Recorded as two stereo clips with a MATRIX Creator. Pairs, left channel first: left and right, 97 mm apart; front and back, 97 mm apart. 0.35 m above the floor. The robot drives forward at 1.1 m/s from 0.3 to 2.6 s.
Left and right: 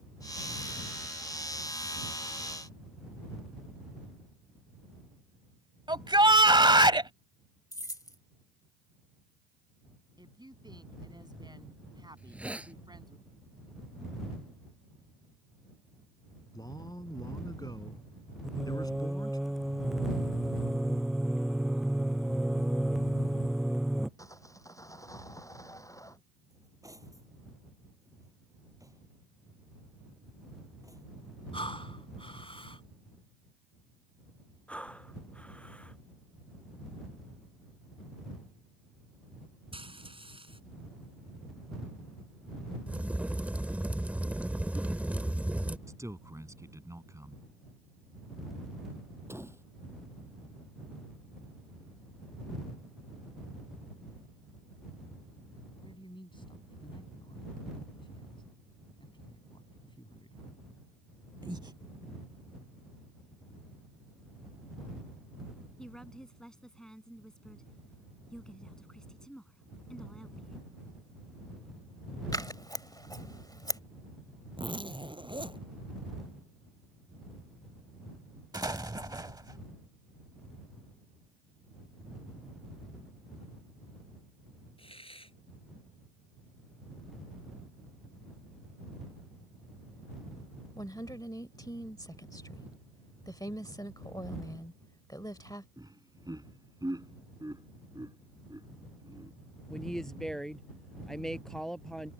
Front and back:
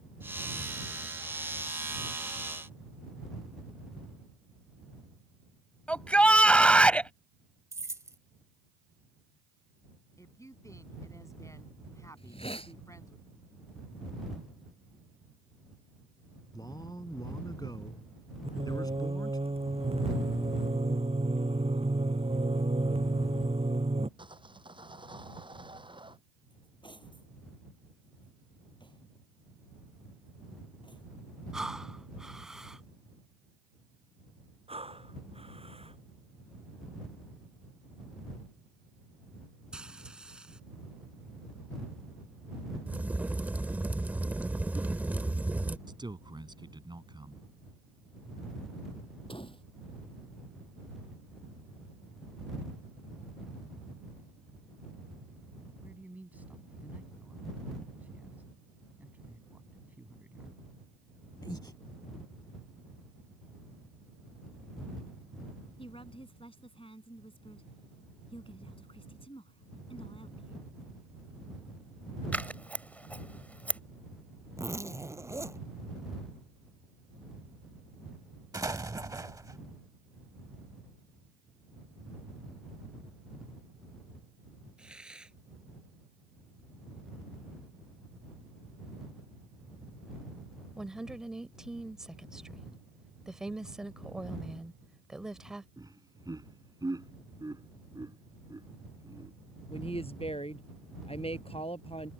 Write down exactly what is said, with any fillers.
Oh, God! If you think it has been happy to be friends with long, long ago, there was born... Still, Kerensky did not come. Where do you mean to stop for the night, Thor? She asked, after they had walked a few hundred yards. He rubbed his fleshless hands and whispered, "You'll get it out of Christy tomorrow, and I'll help you." one hundred eighteen Second Street, the famous cynical oil man that lived half... When he is buried, I may call upon...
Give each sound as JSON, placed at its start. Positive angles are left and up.
{"t": 5.9, "sound": "a shout", "azimuth_deg": -75}
{"t": 7.7, "sound": "keys jangling", "azimuth_deg": 130}
{"t": 10.2, "sound": "a woman speaking", "azimuth_deg": -55}
{"t": 12.2, "sound": "a hiss", "azimuth_deg": -15}
{"t": 16.5, "sound": "a man speaking", "azimuth_deg": 45}
{"t": 18.4, "sound": "singing", "azimuth_deg": -175}
{"t": 24.2, "sound": "sawing", "azimuth_deg": 145}
{"t": 26.5, "sound": "cutlery clinking", "azimuth_deg": -35}
{"t": 31.5, "sound": "breathing", "azimuth_deg": 95}
{"t": 34.7, "sound": "breathing", "azimuth_deg": 170}
{"t": 39.7, "sound": "frying", "azimuth_deg": -100}
{"t": 42.9, "sound": "a crack", "azimuth_deg": -135}
{"t": 45.9, "sound": "a man speaking", "azimuth_deg": -145}
{"t": 49.3, "sound": "a door slam", "azimuth_deg": -25}
{"t": 55.8, "sound": "a man speaking", "azimuth_deg": 105}
{"t": 61.4, "sound": "breathing", "azimuth_deg": -45}
{"t": 65.8, "sound": "a woman speaking", "azimuth_deg": 10}
{"t": 72.3, "sound": "scissors", "azimuth_deg": 70}
{"t": 74.6, "sound": "a zipper", "azimuth_deg": -120}
{"t": 78.5, "sound": "an explosion", "azimuth_deg": -130}
{"t": 84.8, "sound": "a hiss", "azimuth_deg": 100}
{"t": 90.8, "sound": "a woman speaking", "azimuth_deg": 100}
{"t": 95.8, "sound": "laughter", "azimuth_deg": -135}
{"t": 99.7, "sound": "a woman speaking", "azimuth_deg": 5}